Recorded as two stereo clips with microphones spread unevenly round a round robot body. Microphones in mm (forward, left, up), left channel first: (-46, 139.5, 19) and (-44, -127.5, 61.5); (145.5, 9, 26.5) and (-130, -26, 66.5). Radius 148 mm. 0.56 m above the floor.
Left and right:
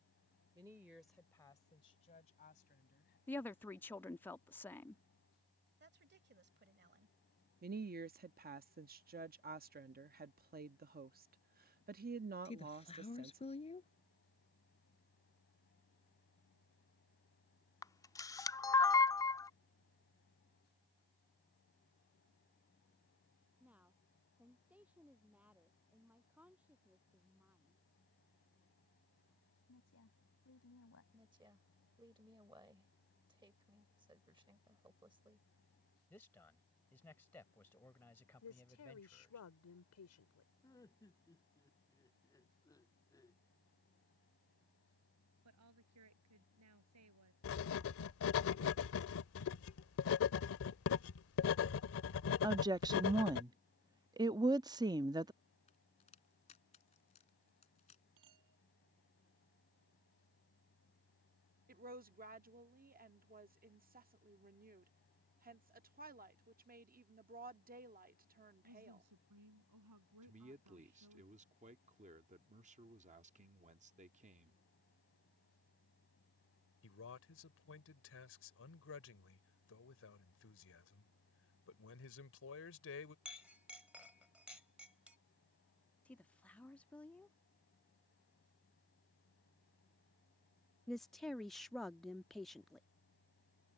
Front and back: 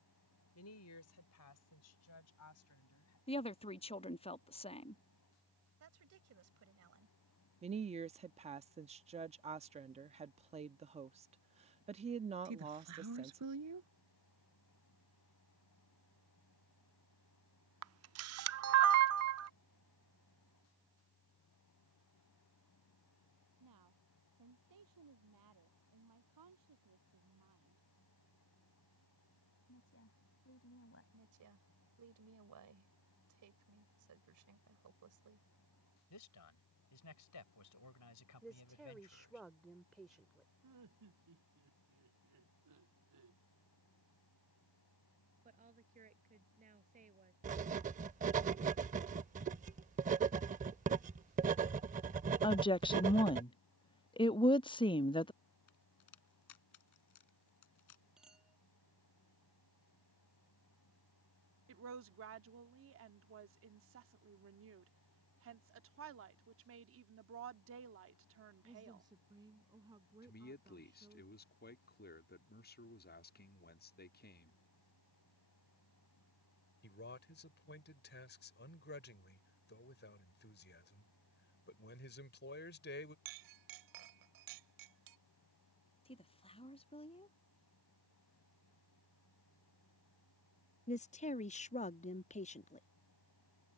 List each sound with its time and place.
0.6 s a woman speaking: 10° right; by 3.2 s 35° left
3.3 s a woman speaking: 30° left
5.8 s a woman speaking: 140° right
7.6 s a woman speaking: 115° right
12.4 s a woman speaking: 160° left
17.8 s a camera shutter: 160° left
23.6 s a woman speaking: 175° right
29.7 s a woman speaking: 50° left
31.1 s a woman speaking: 165° right
36.1 s a man speaking: 10° left
38.4 s a woman speaking: 95° left
40.6 s laughter: 165° left
45.5 s a woman speaking: 110° right
47.4 s writing: 125° left
52.4 s a woman speaking: 15° right
55.7 s a crack: 20° left
58.2 s a clink: 85° right
61.7 s a woman speaking: 145° right
68.6 s a woman speaking: 100° right
70.2 s a man speaking: 25° right
76.8 s a man speaking: 55° left
83.2 s a clink: 175° right
86.0 s a woman speaking: 25° left
90.9 s a woman speaking: 15° left